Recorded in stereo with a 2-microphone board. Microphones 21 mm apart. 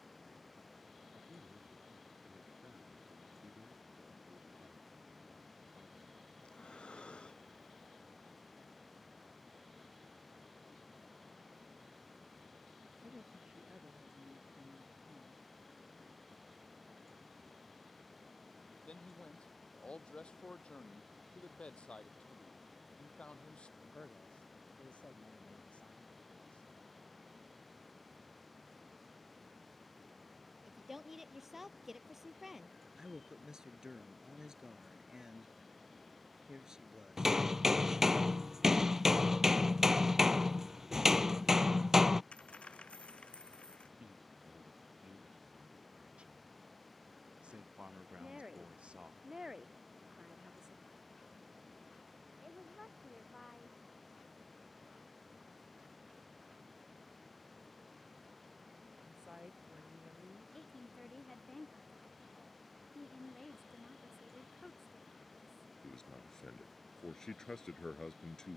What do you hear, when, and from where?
1.1 s a man speaking: 80° right
6.4 s breathing: 60° left (ahead or behind)
13.0 s a woman speaking: 45° right (ahead or behind)
18.9 s a man speaking: 60° left (ahead or behind)
23.8 s a man speaking: 75° left (ahead or behind)
30.7 s a woman speaking: 15° right (ahead or behind)
33.0 s a man speaking: 30° right (ahead or behind)
37.2 s hammering: 20° right (ahead or behind)
42.3 s a dropped coin: 80° left
44.0 s a man speaking: 60° right (ahead or behind)
48.2 s a woman speaking: 30° right (ahead or behind)
52.4 s a woman speaking: 5° right (ahead or behind)
59.0 s a woman speaking: 35° right (ahead or behind)
60.5 s a woman speaking: 15° left (ahead or behind)
65.8 s a man speaking: 30° left (ahead or behind)